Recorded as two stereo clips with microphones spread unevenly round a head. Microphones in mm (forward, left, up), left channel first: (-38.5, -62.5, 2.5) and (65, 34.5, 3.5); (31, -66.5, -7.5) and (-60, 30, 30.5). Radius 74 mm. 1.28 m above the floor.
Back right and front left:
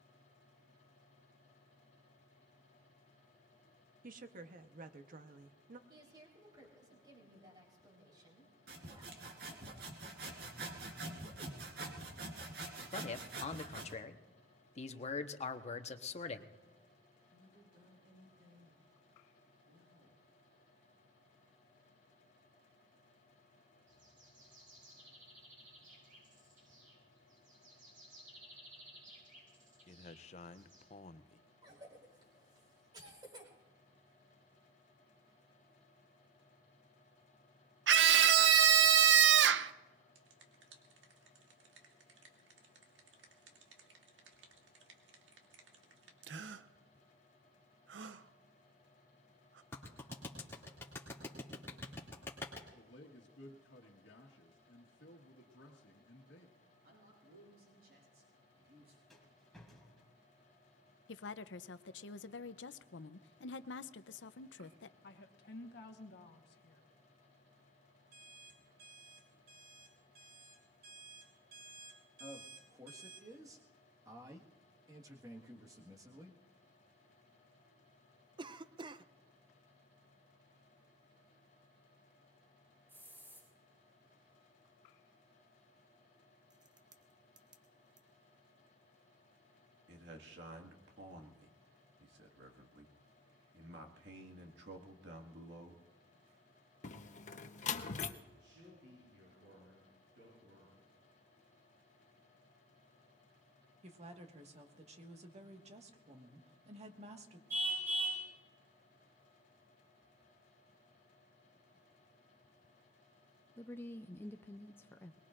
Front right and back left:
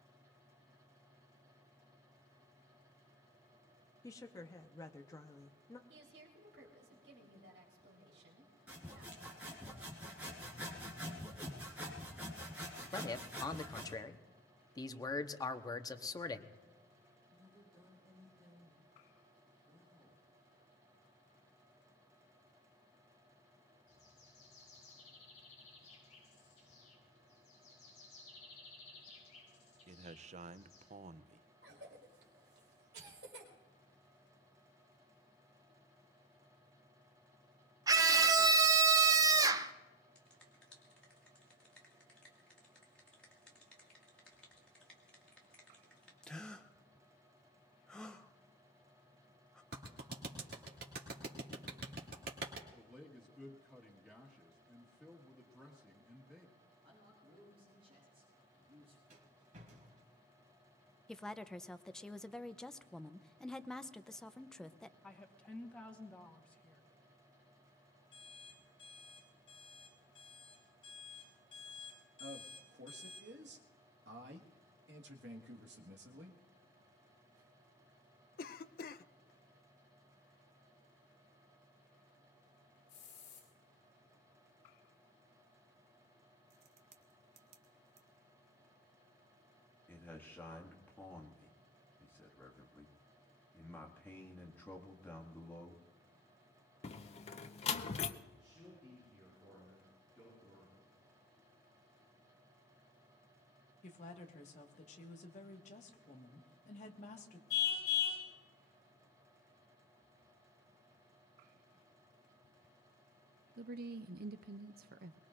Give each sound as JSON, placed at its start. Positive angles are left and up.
{"t": 4.0, "sound": "a woman speaking", "azimuth_deg": 15, "distance_m": 1.0}
{"t": 5.9, "sound": "a woman speaking", "azimuth_deg": 110, "distance_m": 4.0}
{"t": 8.7, "sound": "sawing", "azimuth_deg": 60, "distance_m": 3.0}
{"t": 12.9, "sound": "a man speaking", "azimuth_deg": -95, "distance_m": 1.0}
{"t": 17.3, "sound": "a woman speaking", "azimuth_deg": 55, "distance_m": 10.0}
{"t": 23.9, "sound": "a bird", "azimuth_deg": 5, "distance_m": 8.0}
{"t": 29.9, "sound": "a man speaking", "azimuth_deg": 170, "distance_m": 0.5}
{"t": 31.6, "sound": "a cough", "azimuth_deg": 110, "distance_m": 4.5}
{"t": 37.9, "sound": "a scream", "azimuth_deg": 65, "distance_m": 0.6}
{"t": 40.1, "sound": "a finger snap", "azimuth_deg": 40, "distance_m": 2.0}
{"t": 46.2, "sound": "a gasp", "azimuth_deg": 40, "distance_m": 0.6}
{"t": 49.7, "sound": "a clap", "azimuth_deg": 145, "distance_m": 2.5}
{"t": 52.8, "sound": "a man speaking", "azimuth_deg": -140, "distance_m": 1.6}
{"t": 56.8, "sound": "a man speaking", "azimuth_deg": 75, "distance_m": 9.0}
{"t": 59.1, "sound": "a rattle", "azimuth_deg": 135, "distance_m": 2.0}
{"t": 61.1, "sound": "a woman speaking", "azimuth_deg": -135, "distance_m": 0.7}
{"t": 65.0, "sound": "a woman speaking", "azimuth_deg": -125, "distance_m": 1.2}
{"t": 68.1, "sound": "an alarm clock", "azimuth_deg": 20, "distance_m": 3.5}
{"t": 72.2, "sound": "a man speaking", "azimuth_deg": 115, "distance_m": 1.6}
{"t": 78.4, "sound": "a cough", "azimuth_deg": -20, "distance_m": 0.5}
{"t": 82.9, "sound": "a hiss", "azimuth_deg": -35, "distance_m": 7.0}
{"t": 86.5, "sound": "a crack", "azimuth_deg": 105, "distance_m": 0.9}
{"t": 89.9, "sound": "a man speaking", "azimuth_deg": 35, "distance_m": 1.9}
{"t": 96.8, "sound": "a door slam", "azimuth_deg": -95, "distance_m": 0.9}
{"t": 98.4, "sound": "a man speaking", "azimuth_deg": 45, "distance_m": 10.0}
{"t": 103.8, "sound": "a woman speaking", "azimuth_deg": -5, "distance_m": 1.7}
{"t": 107.5, "sound": "a car horn", "azimuth_deg": -35, "distance_m": 8.5}
{"t": 113.6, "sound": "a woman speaking", "azimuth_deg": 150, "distance_m": 0.5}